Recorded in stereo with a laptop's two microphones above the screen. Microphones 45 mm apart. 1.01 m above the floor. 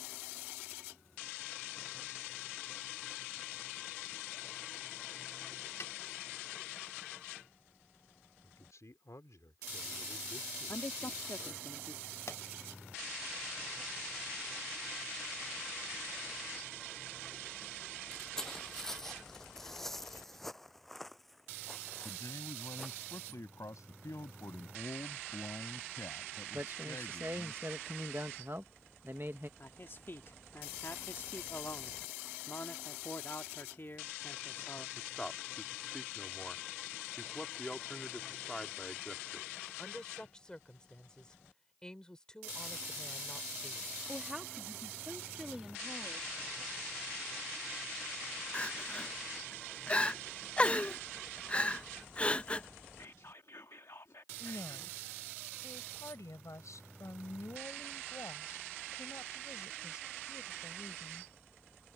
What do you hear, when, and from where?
5.8 s a snare drum: 60° left (ahead or behind)
8.4 s a man speaking: 85° left
10.7 s a woman speaking: 60° left (ahead or behind)
12.3 s a pop: 75° left (ahead or behind)
18.1 s footsteps: 10° left (ahead or behind); by 22.9 s centre (ahead or behind)
22.1 s a man speaking: 80° left
26.5 s a man speaking: 55° right (ahead or behind)
29.6 s a man speaking: 45° left (ahead or behind)
35.0 s a man speaking: 10° left (ahead or behind)
39.8 s a woman speaking: 15° left (ahead or behind)
44.1 s a woman speaking: 10° right (ahead or behind)
48.5 s crying: 25° left (ahead or behind)
53.0 s whispering: 80° left
54.4 s a woman speaking: 85° left